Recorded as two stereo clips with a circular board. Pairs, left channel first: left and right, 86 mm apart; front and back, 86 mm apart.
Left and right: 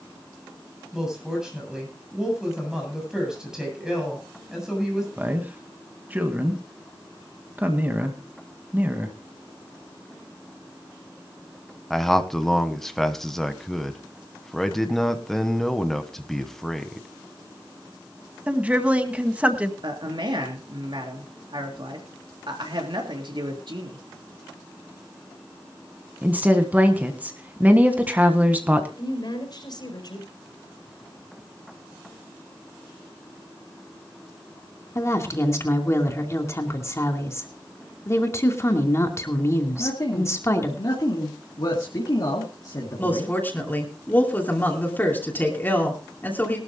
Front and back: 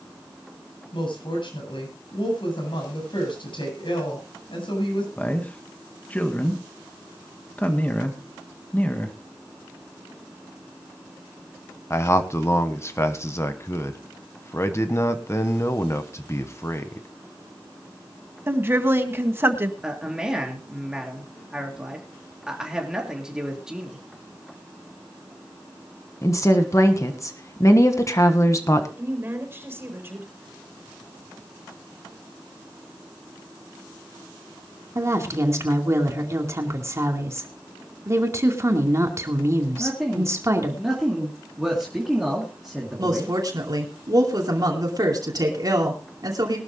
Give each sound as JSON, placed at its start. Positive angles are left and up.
{"t": 0.9, "sound": "a woman speaking", "azimuth_deg": -5, "distance_m": 8.5}
{"t": 5.2, "sound": "a man speaking", "azimuth_deg": -45, "distance_m": 1.4}
{"t": 11.9, "sound": "a man speaking", "azimuth_deg": 5, "distance_m": 1.2}
{"t": 18.5, "sound": "a woman speaking", "azimuth_deg": -150, "distance_m": 1.5}
{"t": 19.8, "sound": "a man speaking", "azimuth_deg": -100, "distance_m": 3.5}
{"t": 26.2, "sound": "a woman speaking", "azimuth_deg": -25, "distance_m": 1.4}
{"t": 29.0, "sound": "a woman speaking", "azimuth_deg": 115, "distance_m": 5.0}
{"t": 35.0, "sound": "a woman speaking", "azimuth_deg": 135, "distance_m": 2.5}
{"t": 39.8, "sound": "a man speaking", "azimuth_deg": 95, "distance_m": 2.5}
{"t": 43.0, "sound": "a woman speaking", "azimuth_deg": 155, "distance_m": 2.5}